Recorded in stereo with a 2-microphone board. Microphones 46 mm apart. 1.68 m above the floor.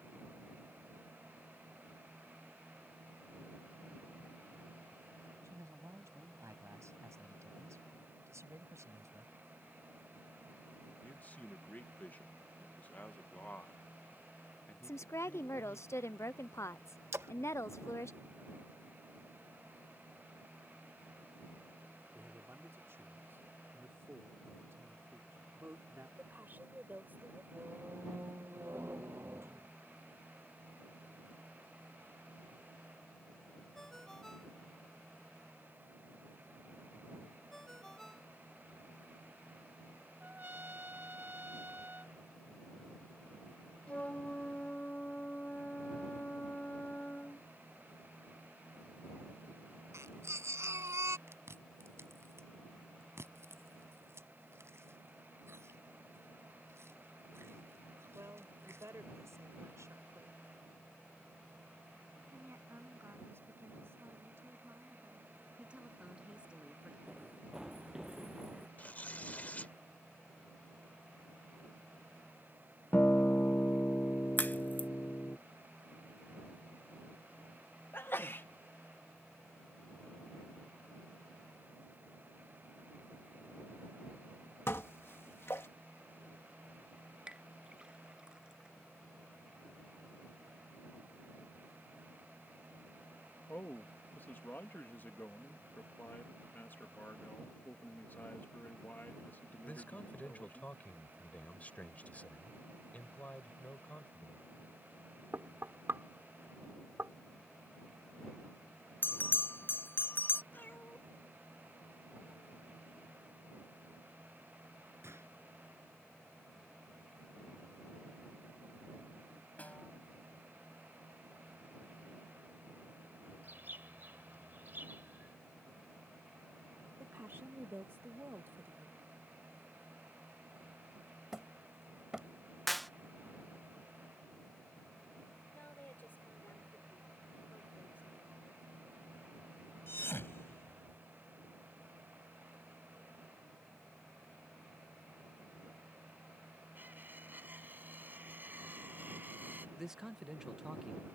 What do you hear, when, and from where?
5.4 s a man speaking: 90° right; by 9.3 s 85° right
11.0 s a man speaking: 35° left (ahead or behind)
14.8 s a woman speaking: 75° left (ahead or behind)
17.1 s a splash: 70° right (ahead or behind)
22.1 s a man speaking: 60° right (ahead or behind)
26.2 s a woman speaking: 40° right (ahead or behind)
27.5 s a squeak: 65° right (ahead or behind)
33.8 s a ringtone: 10° left (ahead or behind)
40.2 s a trumpet: 45° right (ahead or behind)
43.9 s a flute: 30° left (ahead or behind)
49.9 s a baby crying: 75° right (ahead or behind)
51.3 s chewing: 65° right (ahead or behind)
58.1 s a woman speaking: 85° right
62.3 s a woman speaking: 60° right (ahead or behind)
65.6 s a woman speaking: 25° right (ahead or behind)
67.1 s running footsteps: 15° right (ahead or behind); by 68.7 s 10° right (ahead or behind)
68.8 s tearing paper: 35° left (ahead or behind)
72.9 s a guitar: 30° left (ahead or behind)
74.4 s a crack: 40° left (ahead or behind)
77.9 s a sneeze: 50° left (ahead or behind)
84.7 s dishes clattering: 60° left (ahead or behind)
87.3 s a clink: 15° right (ahead or behind)
93.5 s a man speaking: 45° left (ahead or behind)
99.6 s a man speaking: 30° left (ahead or behind)
105.3 s knocking: 60° right (ahead or behind)
109.0 s a bell: 45° left (ahead or behind)
110.5 s a cat meowing: 45° left (ahead or behind)
115.0 s a gunshot: 65° right (ahead or behind)
119.6 s a snare drum: 35° left (ahead or behind)
123.4 s a bird: 45° right (ahead or behind)
127.0 s a woman speaking: 55° right (ahead or behind)
131.3 s hammering: 15° right (ahead or behind)
132.7 s a clap: centre (ahead or behind)
135.5 s a woman speaking: 45° left (ahead or behind)
139.9 s a thud: 55° left (ahead or behind)
146.8 s cutlery clinking: 45° right (ahead or behind)
149.8 s a man speaking: 10° right (ahead or behind)